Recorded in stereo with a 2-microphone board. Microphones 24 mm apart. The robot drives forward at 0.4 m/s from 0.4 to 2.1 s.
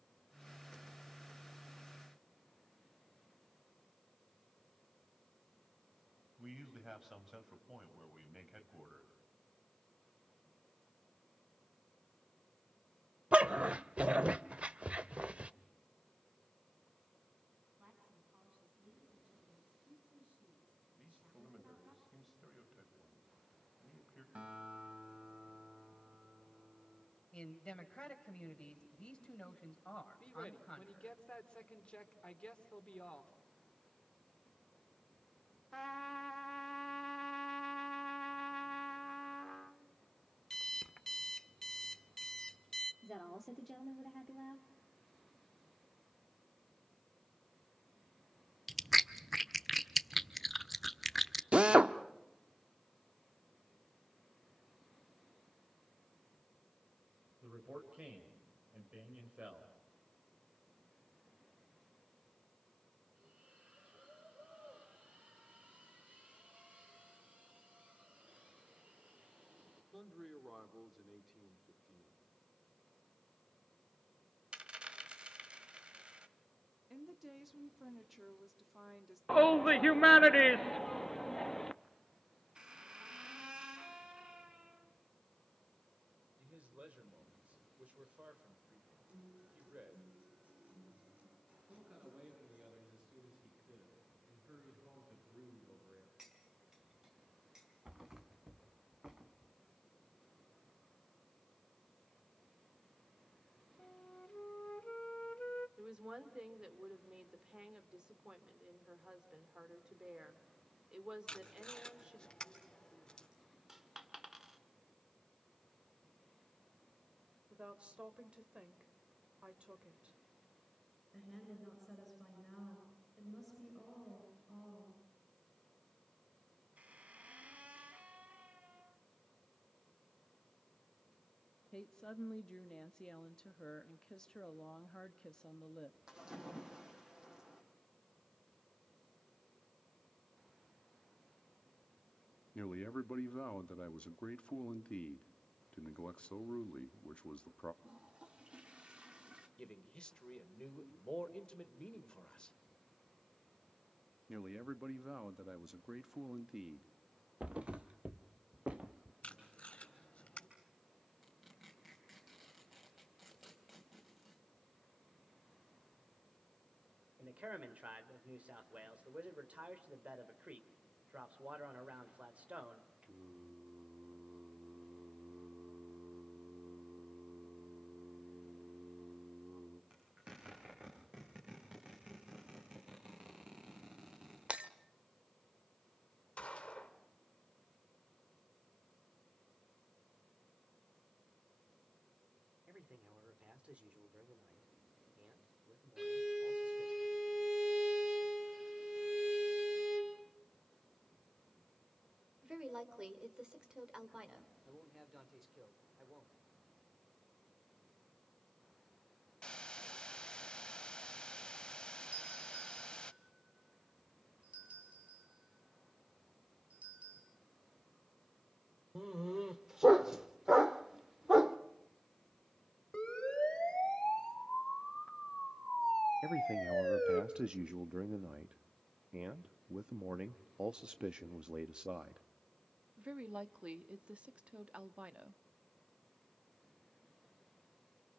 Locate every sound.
6.4 s a man speaking: 20° right (ahead or behind), 4 m
13.3 s a dog barking: 60° right (ahead or behind), 0.7 m
17.8 s a woman speaking: 80° right, 6.5 m
20.9 s a man speaking: 5° right (ahead or behind), 4 m
24.4 s a guitar: 55° right (ahead or behind), 3 m
27.3 s a man speaking: 45° left (ahead or behind), 3 m
30.2 s a man speaking: 50° left (ahead or behind), 2.5 m
35.7 s a trumpet: 10° left (ahead or behind), 1.4 m
40.5 s an alarm clock: 10° left (ahead or behind), 0.7 m
43.0 s a woman speaking: 5° left (ahead or behind), 1.8 m
48.7 s chewing: 5° right (ahead or behind), 0.7 m
51.5 s a drill: 45° right (ahead or behind), 0.9 m
57.4 s a man speaking: 55° right (ahead or behind), 4 m
63.1 s a splash: 60° right (ahead or behind), 9.5 m
69.9 s a man speaking: centre (ahead or behind), 2.5 m
74.5 s a dropped coin: 55° right (ahead or behind), 1.2 m
76.9 s a woman speaking: 15° right (ahead or behind), 1.1 m
79.3 s a shout: 15° left (ahead or behind), 0.6 m
82.5 s a squeak: 40° right (ahead or behind), 2 m
86.4 s a man speaking: 75° right (ahead or behind), 3 m
89.1 s a guitar: 75° right (ahead or behind), 8.5 m
91.7 s a man speaking: 55° right (ahead or behind), 9.5 m
96.2 s cutlery clinking: 30° right (ahead or behind), 4.5 m
97.8 s a thud: 15° right (ahead or behind), 2.5 m
103.8 s a flute: 55° left (ahead or behind), 0.7 m
105.8 s a woman speaking: 30° right (ahead or behind), 2.5 m
111.3 s tape being pulled: 35° left (ahead or behind), 3 m
113.7 s a dropped coin: 20° right (ahead or behind), 1.5 m
117.5 s a woman speaking: 55° right (ahead or behind), 2.5 m
121.1 s a woman speaking: 10° right (ahead or behind), 9 m
126.8 s a squeak: 70° right (ahead or behind), 1.6 m
131.7 s a woman speaking: 30° left (ahead or behind), 0.8 m
136.1 s a splash: 30° right (ahead or behind), 6 m
142.6 s a man speaking: 50° left (ahead or behind), 1.0 m
147.8 s a toilet flushing: 55° right (ahead or behind), 2 m
149.6 s a man speaking: 35° left (ahead or behind), 2 m
154.3 s a man speaking: 20° right (ahead or behind), 0.8 m
157.4 s a thud: 60° right (ahead or behind), 1.2 m
159.2 s tape being pulled: 65° left (ahead or behind), 3.5 m
161.2 s tearing paper: 15° right (ahead or behind), 5 m
167.2 s a man speaking: 65° right (ahead or behind), 2.5 m
173.0 s singing: 45° right (ahead or behind), 2.5 m
179.9 s a zipper: 50° right (ahead or behind), 10 m
184.5 s breaking glass: 60° right (ahead or behind), 1.1 m
186.4 s a gunshot: 60° left (ahead or behind), 3 m
192.7 s a man speaking: 55° right (ahead or behind), 2.5 m
196.0 s a violin: 15° right (ahead or behind), 5 m
202.4 s a woman speaking: 30° right (ahead or behind), 3 m
204.7 s a man speaking: 15° right (ahead or behind), 2.5 m
209.4 s a hiss: 45° left (ahead or behind), 0.6 m
212.1 s a doorbell: 80° right, 5 m
218.9 s a dog barking: 25° right (ahead or behind), 0.9 m
222.9 s a siren: 40° left (ahead or behind), 5 m; by 227.2 s centre (ahead or behind), 2.5 m
226.2 s a man speaking: 40° right (ahead or behind), 0.7 m
233.0 s a woman speaking: 60° right (ahead or behind), 0.9 m